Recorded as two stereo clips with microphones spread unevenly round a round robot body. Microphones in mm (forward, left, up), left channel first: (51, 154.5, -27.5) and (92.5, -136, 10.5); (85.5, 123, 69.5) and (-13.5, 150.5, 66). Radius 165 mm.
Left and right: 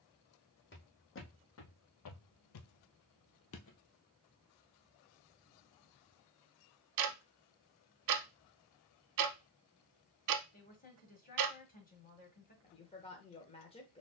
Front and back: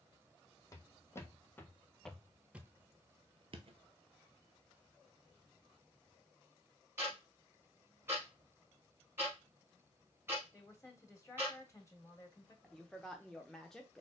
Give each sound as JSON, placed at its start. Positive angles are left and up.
{"t": 0.7, "sound": "footsteps", "azimuth_deg": 45, "distance_m": 1.3}
{"t": 7.0, "sound": "ticking", "azimuth_deg": -115, "distance_m": 0.6}
{"t": 10.5, "sound": "a woman speaking", "azimuth_deg": 40, "distance_m": 2.0}
{"t": 12.6, "sound": "a woman speaking", "azimuth_deg": 70, "distance_m": 0.8}